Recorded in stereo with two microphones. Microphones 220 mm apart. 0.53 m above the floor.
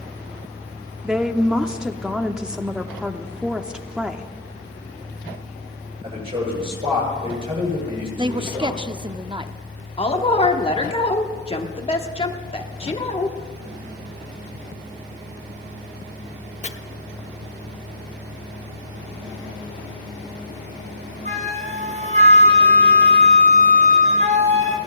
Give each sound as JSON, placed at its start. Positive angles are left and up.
{"t": 1.0, "sound": "a woman speaking", "side_deg": -5, "distance_m": 0.8}
{"t": 6.0, "sound": "a man speaking", "side_deg": -25, "distance_m": 7.5}
{"t": 8.2, "sound": "a man speaking", "side_deg": -20, "distance_m": 0.7}
{"t": 10.0, "sound": "a woman speaking", "side_deg": 25, "distance_m": 1.2}
{"t": 16.6, "sound": "chopping", "side_deg": 30, "distance_m": 1.0}
{"t": 21.2, "sound": "a flute", "side_deg": -30, "distance_m": 3.0}